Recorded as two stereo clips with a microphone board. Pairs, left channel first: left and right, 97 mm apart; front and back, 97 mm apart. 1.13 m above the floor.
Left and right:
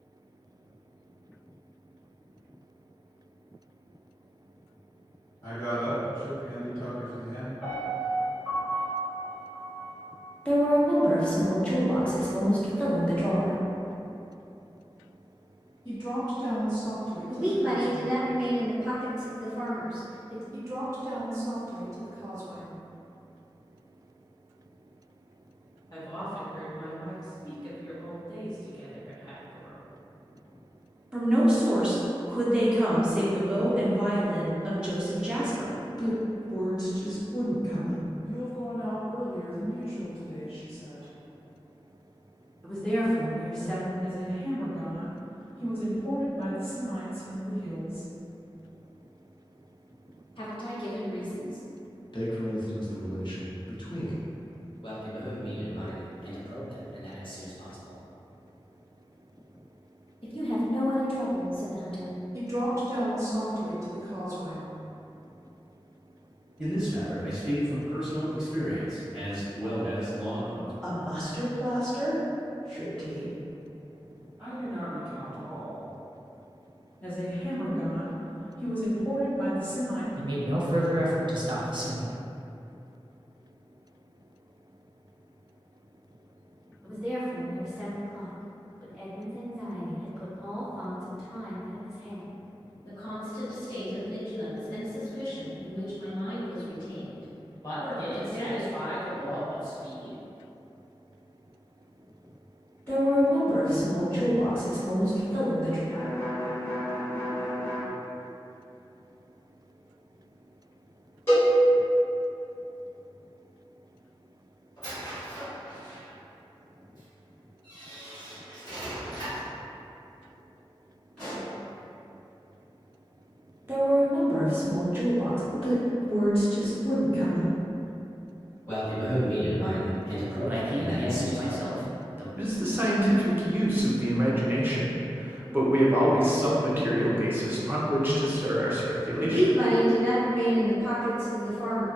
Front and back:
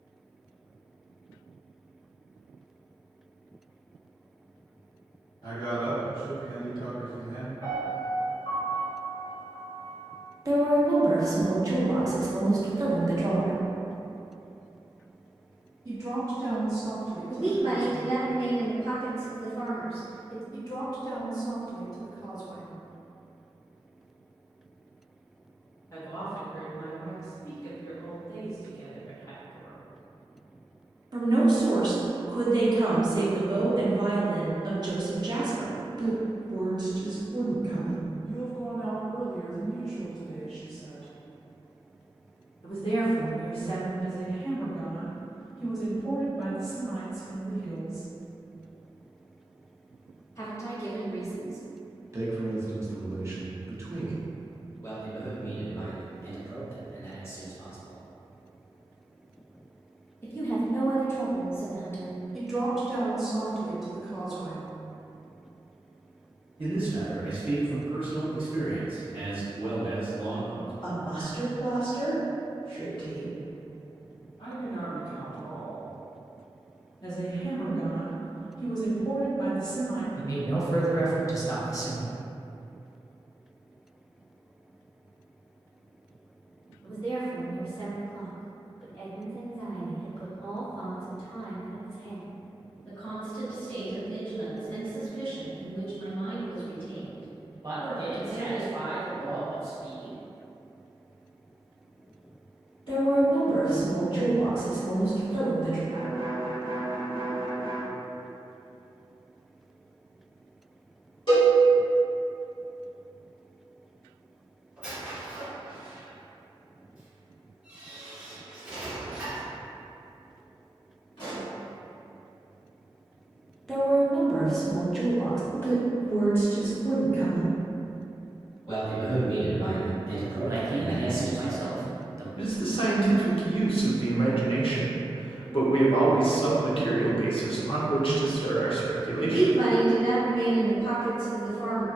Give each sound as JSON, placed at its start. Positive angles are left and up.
{"t": 5.4, "sound": "a man speaking", "azimuth_deg": 45, "distance_m": 1.8}
{"t": 7.6, "sound": "a piano", "azimuth_deg": -5, "distance_m": 1.9}
{"t": 10.4, "sound": "a woman speaking", "azimuth_deg": 160, "distance_m": 0.6}
{"t": 15.8, "sound": "a woman speaking", "azimuth_deg": 125, "distance_m": 1.3}
{"t": 17.3, "sound": "a woman speaking", "azimuth_deg": -10, "distance_m": 1.4}
{"t": 20.5, "sound": "a woman speaking", "azimuth_deg": -40, "distance_m": 0.8}
{"t": 25.9, "sound": "a woman speaking", "azimuth_deg": 50, "distance_m": 1.0}
{"t": 31.1, "sound": "a woman speaking", "azimuth_deg": -165, "distance_m": 0.5}
{"t": 35.9, "sound": "a woman speaking", "azimuth_deg": 135, "distance_m": 0.8}
{"t": 38.2, "sound": "a woman speaking", "azimuth_deg": 90, "distance_m": 0.5}
{"t": 42.6, "sound": "a woman speaking", "azimuth_deg": 10, "distance_m": 1.0}
{"t": 44.0, "sound": "a woman speaking", "azimuth_deg": 95, "distance_m": 1.1}
{"t": 50.4, "sound": "a woman speaking", "azimuth_deg": 60, "distance_m": 0.7}
{"t": 52.1, "sound": "a man speaking", "azimuth_deg": 120, "distance_m": 0.6}
{"t": 54.8, "sound": "a man speaking", "azimuth_deg": 65, "distance_m": 0.8}
{"t": 60.2, "sound": "a woman speaking", "azimuth_deg": 65, "distance_m": 0.7}
{"t": 62.3, "sound": "a woman speaking", "azimuth_deg": -95, "distance_m": 0.7}
{"t": 66.6, "sound": "a man speaking", "azimuth_deg": -175, "distance_m": 0.8}
{"t": 70.8, "sound": "a woman speaking", "azimuth_deg": 5, "distance_m": 1.1}
{"t": 74.4, "sound": "a man speaking", "azimuth_deg": -15, "distance_m": 1.6}
{"t": 77.0, "sound": "a woman speaking", "azimuth_deg": 20, "distance_m": 0.8}
{"t": 80.2, "sound": "a man speaking", "azimuth_deg": -50, "distance_m": 0.6}
{"t": 86.8, "sound": "a woman speaking", "azimuth_deg": 0, "distance_m": 1.5}
{"t": 92.8, "sound": "a woman speaking", "azimuth_deg": 65, "distance_m": 1.4}
{"t": 97.6, "sound": "a man speaking", "azimuth_deg": 130, "distance_m": 1.1}
{"t": 102.9, "sound": "a woman speaking", "azimuth_deg": 25, "distance_m": 1.9}
{"t": 105.9, "sound": "a violin", "azimuth_deg": 155, "distance_m": 0.6}
{"t": 111.3, "sound": "a cowbell", "azimuth_deg": 25, "distance_m": 1.9}
{"t": 114.8, "sound": "a squeak", "azimuth_deg": 105, "distance_m": 0.9}
{"t": 121.2, "sound": "a pop", "azimuth_deg": 10, "distance_m": 1.8}
{"t": 123.7, "sound": "a woman speaking", "azimuth_deg": -80, "distance_m": 0.6}
{"t": 125.5, "sound": "a woman speaking", "azimuth_deg": 70, "distance_m": 1.1}
{"t": 128.7, "sound": "a man speaking", "azimuth_deg": 45, "distance_m": 1.9}
{"t": 130.4, "sound": "a man speaking", "azimuth_deg": -145, "distance_m": 0.5}
{"t": 132.4, "sound": "a man speaking", "azimuth_deg": -20, "distance_m": 0.6}
{"t": 139.2, "sound": "a woman speaking", "azimuth_deg": 15, "distance_m": 1.7}